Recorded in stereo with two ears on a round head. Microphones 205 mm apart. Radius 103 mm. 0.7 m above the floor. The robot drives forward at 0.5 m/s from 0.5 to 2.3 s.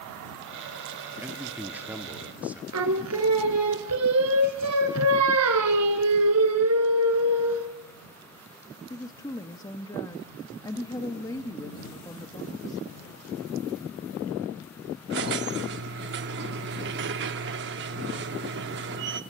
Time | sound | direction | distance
1.2 | a man speaking | 10° right (ahead or behind) | 1.1 m
2.7 | singing | 75° right (ahead or behind) | 1.7 m
8.9 | a woman speaking | 15° left (ahead or behind) | 1.0 m
15.1 | a squeak | 50° right (ahead or behind) | 0.8 m